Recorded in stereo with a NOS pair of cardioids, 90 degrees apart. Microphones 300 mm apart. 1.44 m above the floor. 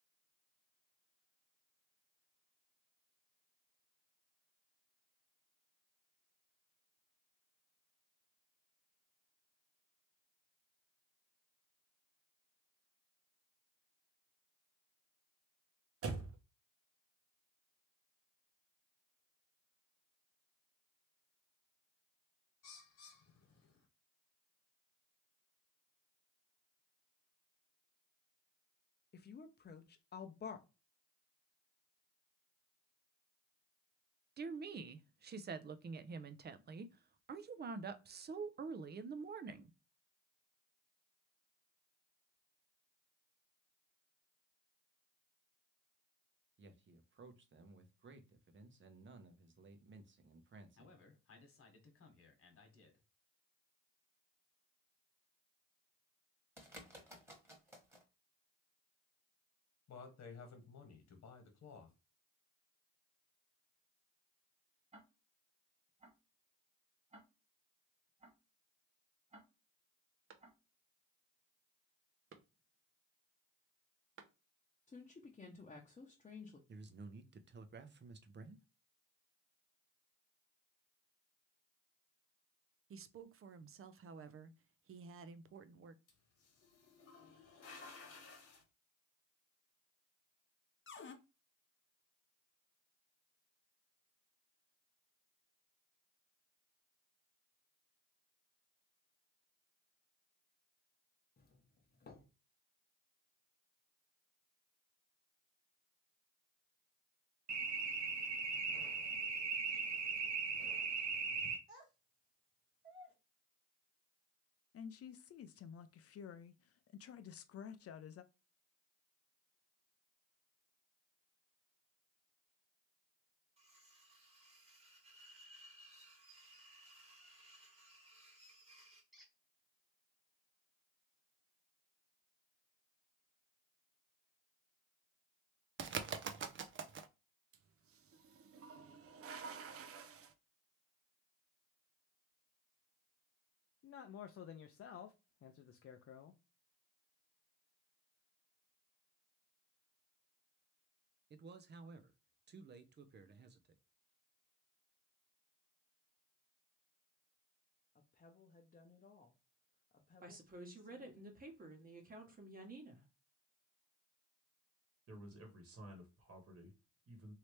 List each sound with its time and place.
16.0 s a door slam: 50° right, 0.9 m
22.6 s a bird: 65° left, 1.4 m
29.1 s a woman speaking: 35° left, 0.7 m
34.4 s a woman speaking: 35° right, 0.6 m
46.6 s a man speaking: 40° right, 0.9 m
50.8 s a man speaking: 50° left, 1.4 m
56.6 s a bird: 10° right, 1.5 m
59.9 s a man speaking: 60° left, 1.5 m
64.9 s ticking: 20° right, 1.8 m
70.3 s a clap: 45° right, 0.8 m
74.9 s a woman speaking: 20° left, 0.9 m
76.7 s a man speaking: 35° right, 0.7 m
82.9 s a woman speaking: 45° right, 0.6 m
86.1 s a toilet flushing: 55° left, 1.3 m
90.9 s a cupboard door: 40° left, 0.8 m
101.4 s a doorbell: 30° left, 0.9 m
107.5 s an alarm: 70° right, 0.9 m
111.7 s a child speaking: 35° right, 1.5 m
114.7 s a woman speaking: 50° left, 0.6 m
123.6 s cutlery clinking: 20° right, 1.5 m
129.1 s a squeak: straight ahead, 1.1 m
135.8 s a bird: 40° right, 0.5 m
137.5 s a toilet flushing: 50° right, 0.5 m
143.8 s a man speaking: 50° left, 0.5 m
151.3 s a man speaking: 35° right, 0.5 m
157.9 s a woman speaking: 30° left, 0.7 m
160.2 s a woman speaking: 30° right, 1.3 m
165.1 s a man speaking: 50° right, 1.3 m